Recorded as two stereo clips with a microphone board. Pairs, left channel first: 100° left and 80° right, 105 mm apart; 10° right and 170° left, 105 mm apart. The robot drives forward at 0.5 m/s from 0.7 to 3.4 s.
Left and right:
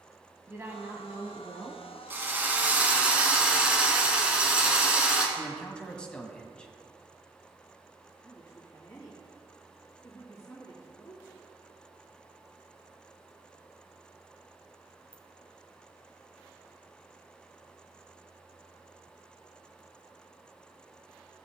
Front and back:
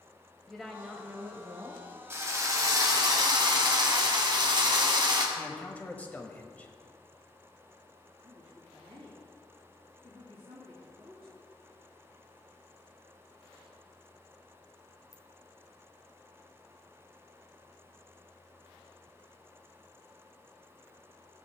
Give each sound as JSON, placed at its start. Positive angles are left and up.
{"t": 0.5, "sound": "a woman speaking", "azimuth_deg": -100, "distance_m": 1.0}
{"t": 2.1, "sound": "a drill", "azimuth_deg": -140, "distance_m": 1.4}
{"t": 5.4, "sound": "a man speaking", "azimuth_deg": 35, "distance_m": 1.1}
{"t": 8.2, "sound": "a woman speaking", "azimuth_deg": 170, "distance_m": 3.0}
{"t": 15.1, "sound": "a ringtone", "azimuth_deg": -155, "distance_m": 1.3}